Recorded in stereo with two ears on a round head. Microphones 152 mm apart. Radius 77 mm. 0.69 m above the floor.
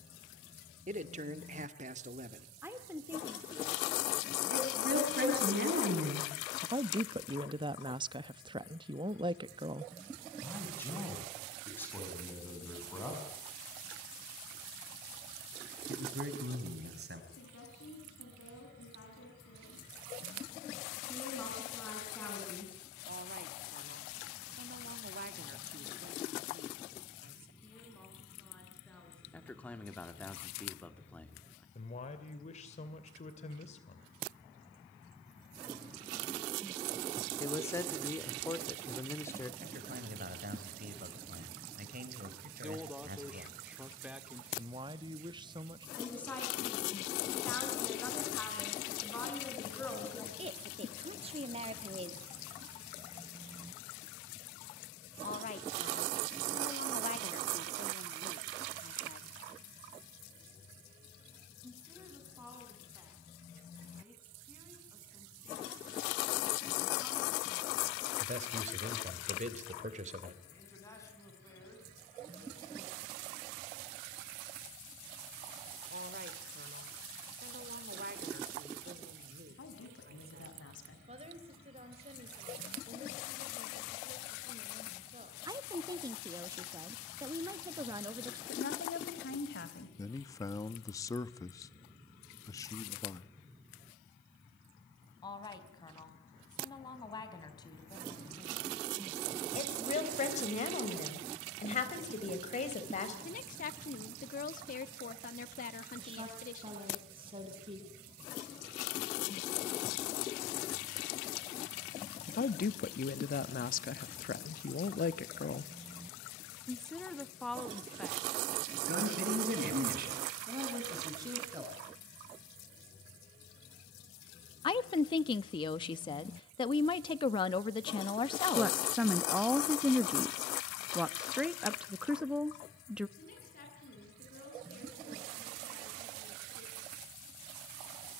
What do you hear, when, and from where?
0.9 s a man speaking: 45° right (ahead or behind), 1.5 m
2.6 s a woman speaking: 15° right (ahead or behind), 1.7 m
4.5 s a woman speaking: 65° right (ahead or behind), 7 m
6.6 s a woman speaking: 30° right (ahead or behind), 0.6 m
10.4 s a man speaking: 15° left (ahead or behind), 6 m
15.9 s a man speaking: 65° right (ahead or behind), 5 m
17.3 s a woman speaking: 80° left, 7 m
21.1 s a woman speaking: 10° left (ahead or behind), 8.5 m
23.1 s a woman speaking: 60° right (ahead or behind), 1.5 m
27.6 s a woman speaking: 5° left (ahead or behind), 9 m
29.3 s a man speaking: 10° left (ahead or behind), 2 m
31.8 s a man speaking: 45° left (ahead or behind), 2 m
37.4 s a man speaking: 15° left (ahead or behind), 1.5 m
39.6 s a man speaking: 55° right (ahead or behind), 3.5 m
42.6 s a man speaking: 5° right (ahead or behind), 1.7 m
44.6 s a man speaking: 25° right (ahead or behind), 0.8 m
46.0 s a woman speaking: 10° left (ahead or behind), 7.5 m
50.4 s a woman speaking: 35° right (ahead or behind), 1.7 m
55.2 s a woman speaking: 45° left (ahead or behind), 1.7 m
61.6 s a woman speaking: 10° right (ahead or behind), 7.5 m
68.2 s a man speaking: 40° right (ahead or behind), 2.5 m
70.4 s a man speaking: 20° left (ahead or behind), 6.5 m
75.9 s a woman speaking: 55° right (ahead or behind), 2.5 m
79.5 s a woman speaking: 85° left, 5 m
81.1 s a woman speaking: 35° right (ahead or behind), 3.5 m
85.5 s a woman speaking: 20° right (ahead or behind), 0.5 m
88.5 s a woman speaking: 70° left (ahead or behind), 3 m
90.0 s a man speaking: 20° left (ahead or behind), 0.7 m
95.2 s a woman speaking: 25° left (ahead or behind), 4 m
99.5 s a woman speaking: 45° left (ahead or behind), 4 m
103.2 s a woman speaking: 50° left (ahead or behind), 1.2 m
106.0 s a woman speaking: 30° right (ahead or behind), 6.5 m
112.3 s a woman speaking: 55° left (ahead or behind), 0.8 m
116.7 s a woman speaking: 5° left (ahead or behind), 0.9 m
118.9 s a man speaking: 60° right (ahead or behind), 8 m
120.5 s a man speaking: 25° right (ahead or behind), 6 m
124.6 s a woman speaking: 30° left (ahead or behind), 0.6 m
128.5 s a woman speaking: 5° right (ahead or behind), 0.6 m
133.2 s a woman speaking: 55° left (ahead or behind), 10 m